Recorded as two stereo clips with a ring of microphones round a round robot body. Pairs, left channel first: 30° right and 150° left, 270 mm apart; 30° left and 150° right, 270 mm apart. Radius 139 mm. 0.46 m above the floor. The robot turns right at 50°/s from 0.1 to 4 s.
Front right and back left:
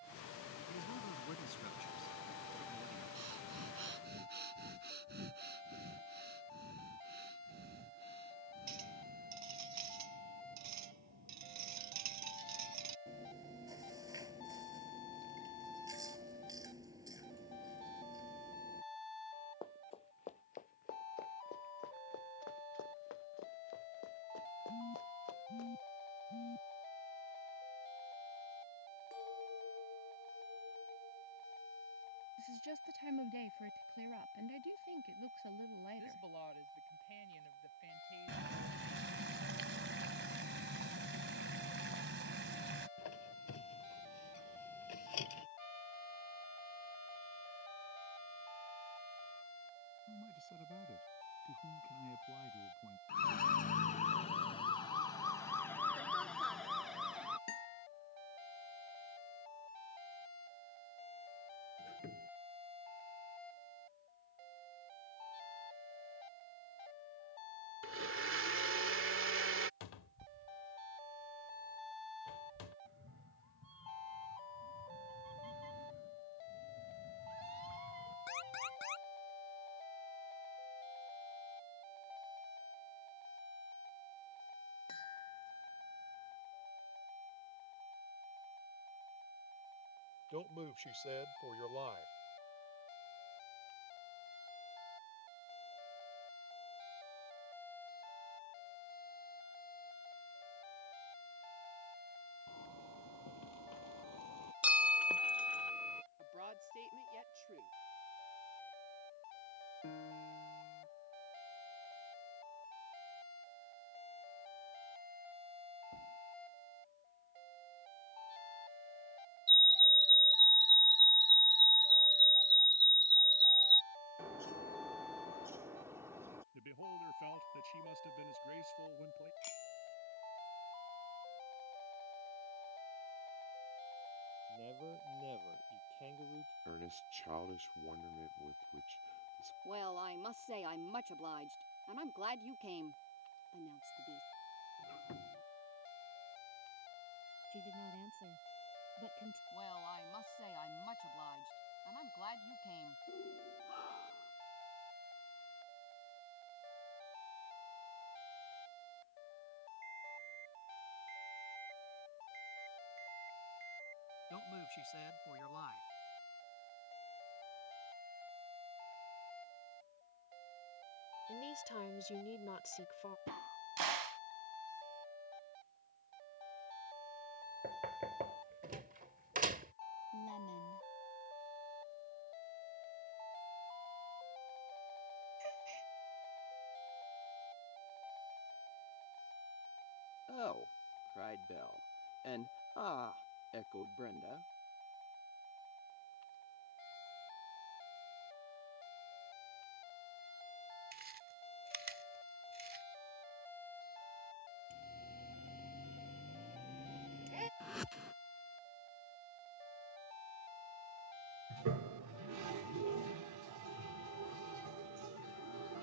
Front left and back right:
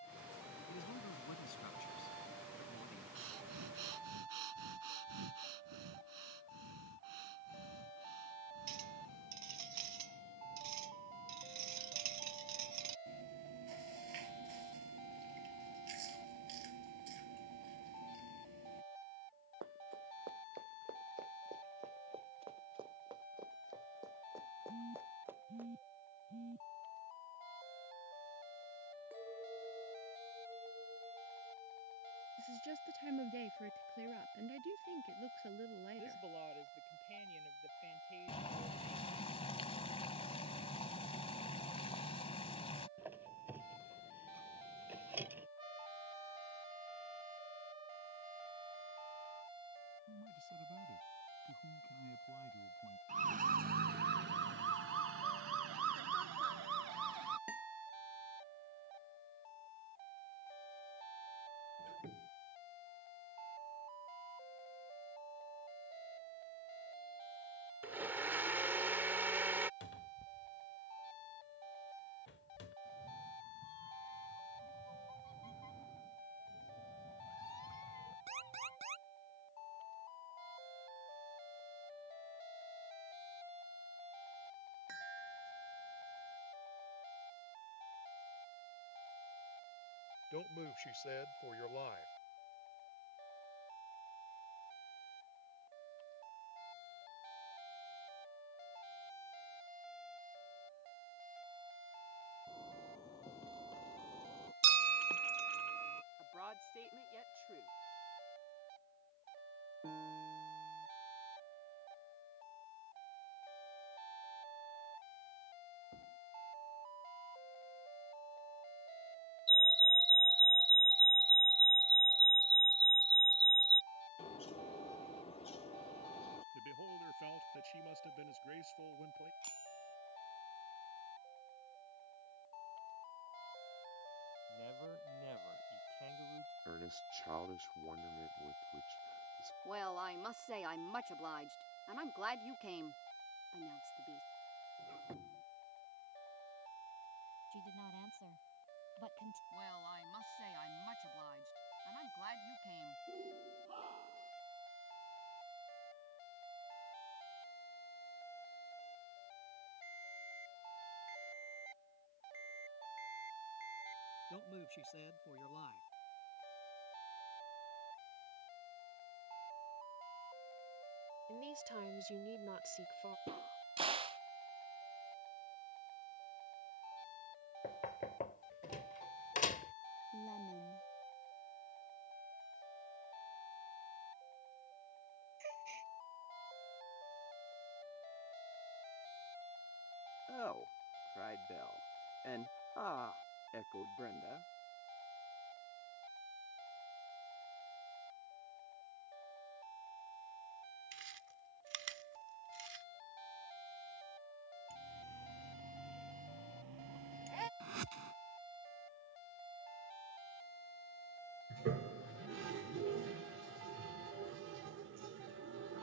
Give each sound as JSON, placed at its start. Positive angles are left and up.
{"t": 0.7, "sound": "a man speaking", "azimuth_deg": -20}
{"t": 3.1, "sound": "breathing", "azimuth_deg": 160}
{"t": 8.7, "sound": "a clink", "azimuth_deg": 180}
{"t": 13.1, "sound": "chewing", "azimuth_deg": -130}
{"t": 19.6, "sound": "running footsteps", "azimuth_deg": -105}
{"t": 24.7, "sound": "a phone buzzing", "azimuth_deg": -85}
{"t": 29.1, "sound": "a clink", "azimuth_deg": -65}
{"t": 32.4, "sound": "a woman speaking", "azimuth_deg": 160}
{"t": 36.0, "sound": "a woman speaking", "azimuth_deg": 145}
{"t": 38.3, "sound": "boiling", "azimuth_deg": 100}
{"t": 43.0, "sound": "a squeak", "azimuth_deg": -65}
{"t": 45.6, "sound": "a trumpet", "azimuth_deg": 140}
{"t": 50.1, "sound": "a man speaking", "azimuth_deg": -120}
{"t": 53.1, "sound": "a siren", "azimuth_deg": -85}
{"t": 57.5, "sound": "a guitar", "azimuth_deg": -65}
{"t": 61.8, "sound": "a squeak", "azimuth_deg": -85}
{"t": 67.8, "sound": "a blender", "azimuth_deg": 130}
{"t": 69.8, "sound": "a cupboard door", "azimuth_deg": -20}
{"t": 72.8, "sound": "a cat meowing", "azimuth_deg": 105}
{"t": 78.3, "sound": "an alarm", "azimuth_deg": -85}
{"t": 84.9, "sound": "a chime", "azimuth_deg": -100}
{"t": 90.3, "sound": "a man speaking", "azimuth_deg": 85}
{"t": 102.5, "sound": "a zipper", "azimuth_deg": -45}
{"t": 104.6, "sound": "a bell", "azimuth_deg": -125}
{"t": 106.2, "sound": "a woman speaking", "azimuth_deg": 135}
{"t": 109.8, "sound": "a piano", "azimuth_deg": -75}
{"t": 115.9, "sound": "a thud", "azimuth_deg": 170}
{"t": 119.5, "sound": "a fire alarm", "azimuth_deg": 115}
{"t": 124.2, "sound": "a bird", "azimuth_deg": 75}
{"t": 126.5, "sound": "a man speaking", "azimuth_deg": 175}
{"t": 129.4, "sound": "a bicycle bell", "azimuth_deg": -80}
{"t": 134.5, "sound": "a man speaking", "azimuth_deg": -140}
{"t": 136.7, "sound": "a man speaking", "azimuth_deg": 160}
{"t": 139.7, "sound": "a woman speaking", "azimuth_deg": 125}
{"t": 144.8, "sound": "a squeak", "azimuth_deg": -70}
{"t": 147.5, "sound": "a woman speaking", "azimuth_deg": -150}
{"t": 149.5, "sound": "a woman speaking", "azimuth_deg": -100}
{"t": 153.1, "sound": "a shout", "azimuth_deg": -80}
{"t": 159.8, "sound": "a ringtone", "azimuth_deg": 130}
{"t": 164.3, "sound": "a man speaking", "azimuth_deg": -40}
{"t": 171.3, "sound": "a woman speaking", "azimuth_deg": -90}
{"t": 173.3, "sound": "a crack", "azimuth_deg": 140}
{"t": 177.6, "sound": "knocking", "azimuth_deg": 90}
{"t": 180.1, "sound": "a woman speaking", "azimuth_deg": -50}
{"t": 185.4, "sound": "a gasp", "azimuth_deg": 155}
{"t": 190.3, "sound": "a woman speaking", "azimuth_deg": -35}
{"t": 200.9, "sound": "chewing", "azimuth_deg": -170}
{"t": 204.7, "sound": "a siren", "azimuth_deg": -145}
{"t": 207.6, "sound": "a whoosh", "azimuth_deg": -120}
{"t": 211.5, "sound": "a toilet flushing", "azimuth_deg": 165}